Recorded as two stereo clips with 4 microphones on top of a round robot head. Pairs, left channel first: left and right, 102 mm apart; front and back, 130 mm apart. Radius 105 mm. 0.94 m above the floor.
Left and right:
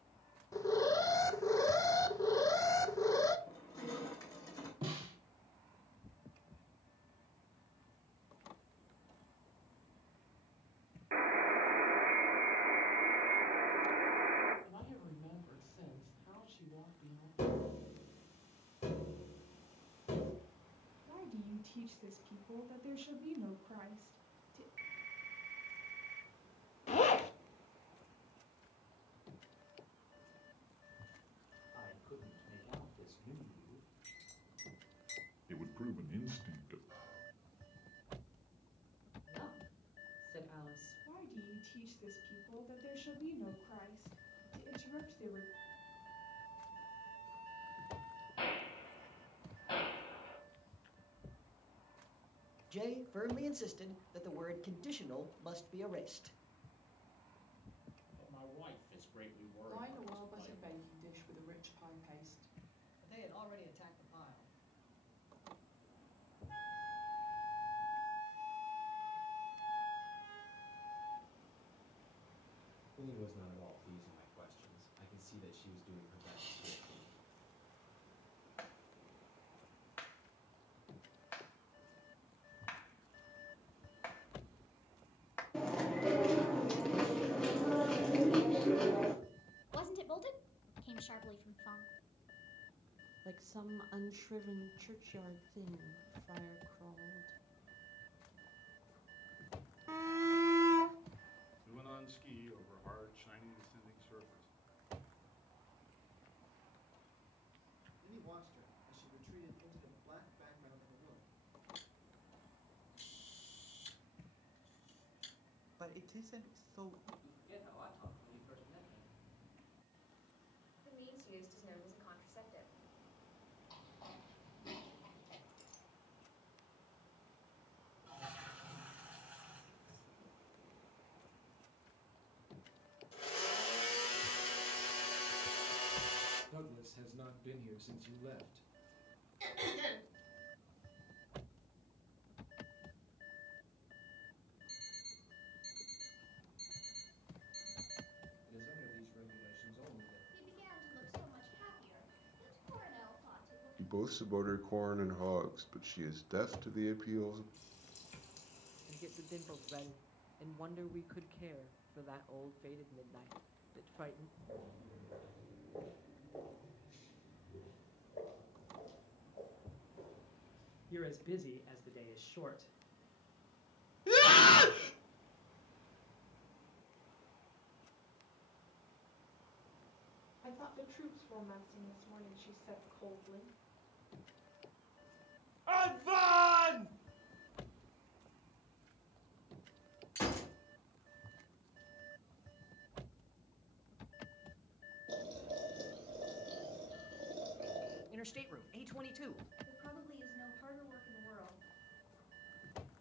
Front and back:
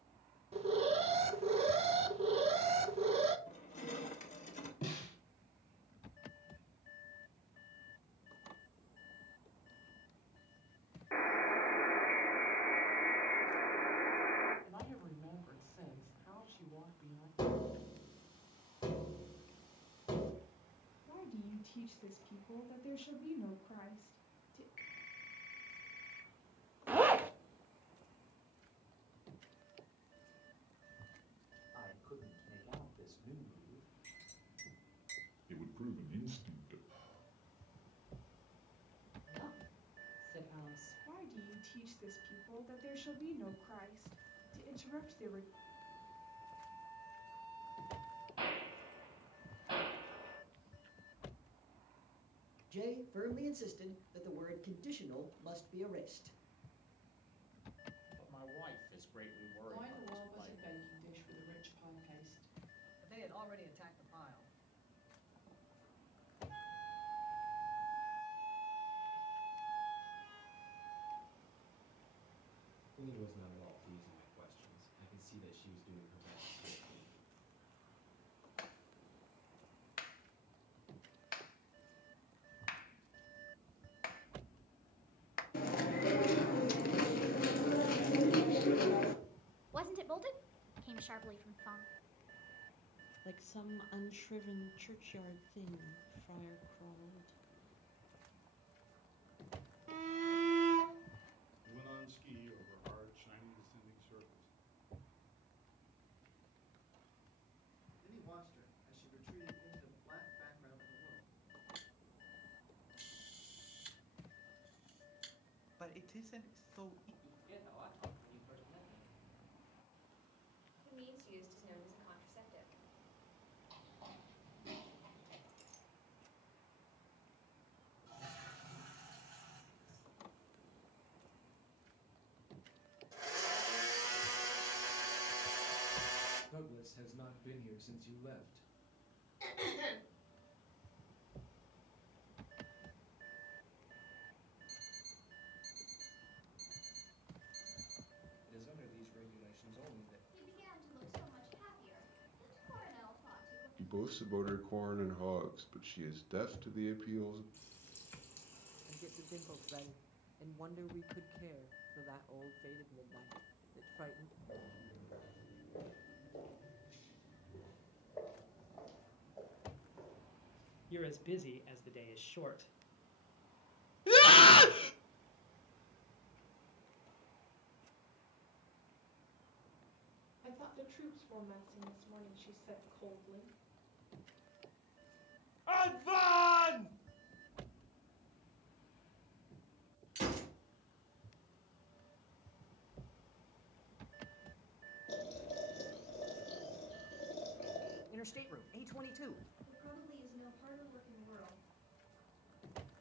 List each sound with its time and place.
0.5 s an alarm: 145° left, 0.7 m
3.5 s crushing: 25° left, 1.1 m
4.8 s a snare drum: 40° right, 2 m
11.1 s a buzzer: 80° right, 1.1 m
14.7 s a woman speaking: 70° left, 2 m
17.4 s tapping: 55° left, 1.7 m
21.1 s a woman speaking: 55° right, 1.0 m
24.8 s a phone ringing: 20° right, 1.3 m
26.9 s a zipper: 100° left, 0.5 m
31.7 s a man speaking: 120° left, 3 m
34.0 s a clink: 105° left, 4.5 m
35.5 s a man speaking: 160° right, 0.8 m
36.9 s whispering: 150° right, 3 m
39.3 s a woman speaking: 165° left, 3 m
41.1 s a woman speaking: 90° left, 2.5 m
45.5 s a flute: 120° left, 5 m
48.4 s a gunshot: 125° left, 4 m
52.7 s a man speaking: 175° right, 1.3 m
58.2 s a man speaking: 60° left, 1.5 m
59.7 s a woman speaking: 150° right, 2.5 m
63.0 s a man speaking: 100° left, 1.6 m
66.5 s a flute: 155° left, 4.5 m
73.0 s a man speaking: 155° left, 3 m
76.2 s a sneeze: 105° right, 3.5 m
78.6 s a clap: 15° left, 0.6 m
85.5 s chewing: 5° left, 0.6 m
89.7 s a woman speaking: 100° left, 0.8 m
93.2 s a woman speaking: 35° right, 0.6 m
99.9 s a shout: 155° right, 0.8 m
101.7 s a man speaking: 170° left, 1.6 m
108.0 s a man speaking: 85° right, 2 m
111.8 s a camera shutter: 95° left, 5 m
115.8 s a man speaking: 85° right, 0.8 m
117.2 s a man speaking: 140° left, 5.5 m
120.8 s a woman speaking: 150° left, 2.5 m
123.7 s footsteps: 135° left, 2 m
125.5 s a clink: 135° left, 1.5 m
128.1 s a toilet flushing: 165° right, 1.8 m
133.1 s a blender: 115° left, 4.5 m
136.5 s a man speaking: 70° right, 0.8 m
139.4 s throat clearing: 75° right, 2 m
144.7 s an alarm clock: 170° left, 2 m
148.5 s a man speaking: 90° left, 5 m
150.3 s a woman speaking: 95° right, 2.5 m
153.8 s a man speaking: 140° right, 0.6 m
157.5 s a running tap: 75° left, 1.1 m
158.9 s a man speaking: 150° right, 0.5 m
164.4 s footsteps: 50° right, 2.5 m; by 171.1 s 90° left, 5 m
170.9 s a man speaking: 30° left, 0.7 m
174.1 s a scream: 50° left, 0.6 m
180.4 s a woman speaking: 145° left, 4.5 m
185.7 s a shout: 55° right, 0.6 m
190.2 s a gunshot: 155° left, 3.5 m
195.1 s boiling: 50° right, 1.6 m
198.1 s a man speaking: 10° left, 0.7 m
199.7 s a woman speaking: 165° left, 2 m